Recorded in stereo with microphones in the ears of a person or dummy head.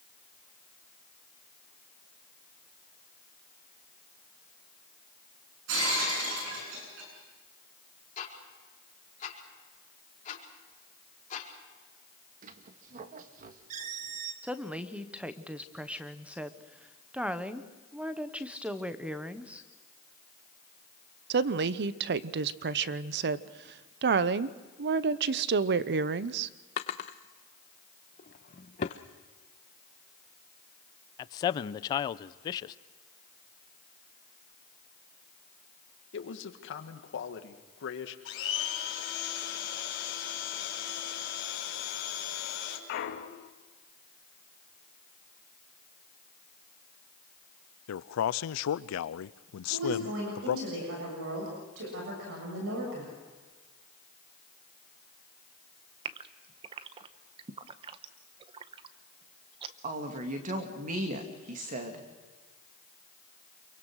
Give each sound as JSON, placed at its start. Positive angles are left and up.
{"t": 5.7, "sound": "breaking glass", "side_deg": -75, "distance_m": 8.0}
{"t": 8.2, "sound": "ticking", "side_deg": 45, "distance_m": 5.0}
{"t": 12.4, "sound": "a squeak", "side_deg": -45, "distance_m": 1.5}
{"t": 14.4, "sound": "a woman speaking", "side_deg": -10, "distance_m": 1.0}
{"t": 21.3, "sound": "a woman speaking", "side_deg": -60, "distance_m": 0.9}
{"t": 26.8, "sound": "a drawer", "side_deg": 25, "distance_m": 0.8}
{"t": 31.2, "sound": "a man speaking", "side_deg": 25, "distance_m": 0.5}
{"t": 36.1, "sound": "a man speaking", "side_deg": 75, "distance_m": 2.0}
{"t": 38.2, "sound": "a blender", "side_deg": 75, "distance_m": 5.0}
{"t": 42.9, "sound": "a clunk", "side_deg": 50, "distance_m": 1.6}
{"t": 47.9, "sound": "a man speaking", "side_deg": 70, "distance_m": 0.7}
{"t": 49.7, "sound": "a woman speaking", "side_deg": -75, "distance_m": 7.0}
{"t": 56.0, "sound": "a gasp", "side_deg": -30, "distance_m": 0.9}
{"t": 59.8, "sound": "a woman speaking", "side_deg": -40, "distance_m": 2.5}